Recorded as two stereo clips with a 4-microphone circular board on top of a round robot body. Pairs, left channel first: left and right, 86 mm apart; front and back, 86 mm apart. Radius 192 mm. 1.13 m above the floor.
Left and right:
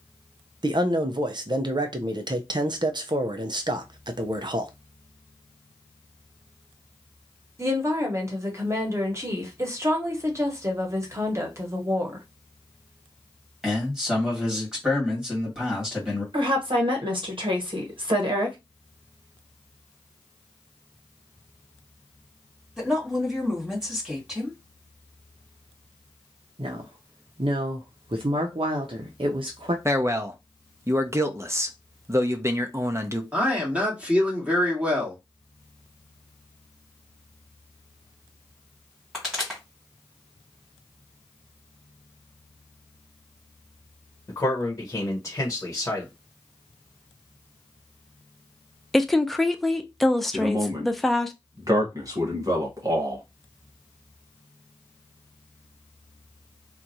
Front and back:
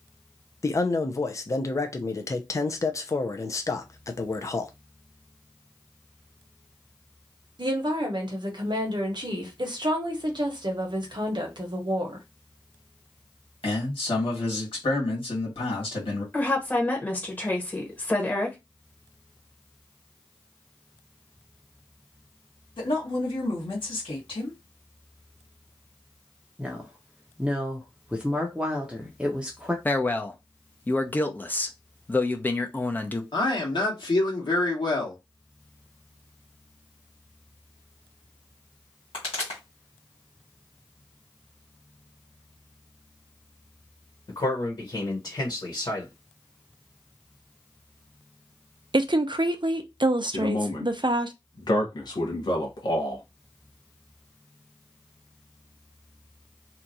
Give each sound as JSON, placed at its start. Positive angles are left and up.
{"t": 0.6, "sound": "a man speaking", "azimuth_deg": -55, "distance_m": 0.5}
{"t": 7.6, "sound": "a woman speaking", "azimuth_deg": -145, "distance_m": 0.9}
{"t": 13.6, "sound": "a man speaking", "azimuth_deg": -5, "distance_m": 1.8}
{"t": 16.3, "sound": "a woman speaking", "azimuth_deg": -70, "distance_m": 1.2}
{"t": 22.8, "sound": "a woman speaking", "azimuth_deg": -5, "distance_m": 1.8}
{"t": 26.6, "sound": "a woman speaking", "azimuth_deg": -105, "distance_m": 0.6}
{"t": 29.9, "sound": "a man speaking", "azimuth_deg": -55, "distance_m": 0.8}
{"t": 33.3, "sound": "a man speaking", "azimuth_deg": -15, "distance_m": 1.5}
{"t": 39.1, "sound": "a pop", "azimuth_deg": -5, "distance_m": 1.8}
{"t": 44.3, "sound": "a man speaking", "azimuth_deg": 30, "distance_m": 1.0}
{"t": 48.9, "sound": "a woman speaking", "azimuth_deg": 180, "distance_m": 0.6}
{"t": 50.3, "sound": "a man speaking", "azimuth_deg": -40, "distance_m": 1.0}